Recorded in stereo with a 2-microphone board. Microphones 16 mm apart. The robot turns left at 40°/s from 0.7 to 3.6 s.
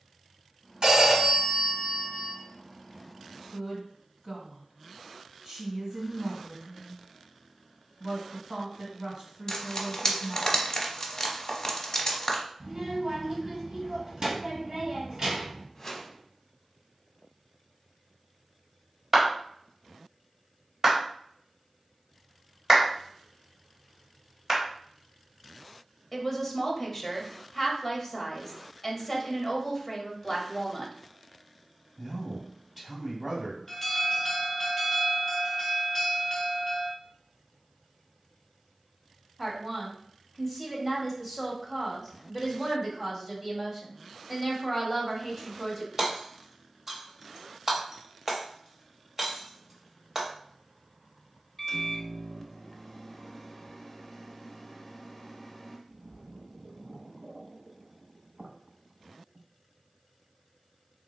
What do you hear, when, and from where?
0.8 s a phone ringing: 75° right, 2.0 m; by 2.4 s 135° right, 2.0 m
3.5 s a woman speaking: 40° right (ahead or behind), 1.4 m
9.5 s frying: 40° left (ahead or behind), 0.9 m
12.6 s a child speaking: 40° right (ahead or behind), 1.5 m
15.8 s a whoosh: 25° left (ahead or behind), 0.8 m
19.1 s a clap: 25° right (ahead or behind), 1.3 m
26.1 s a woman speaking: 15° left (ahead or behind), 1.1 m
32.0 s a man speaking: 15° right (ahead or behind), 1.6 m
33.7 s an alarm: 15° left (ahead or behind), 1.8 m
39.4 s a woman speaking: 10° right (ahead or behind), 1.4 m
46.0 s hammering: 25° right (ahead or behind), 0.9 m
51.6 s a microwave: 15° left (ahead or behind), 0.6 m
55.9 s a splash: 25° right (ahead or behind), 0.7 m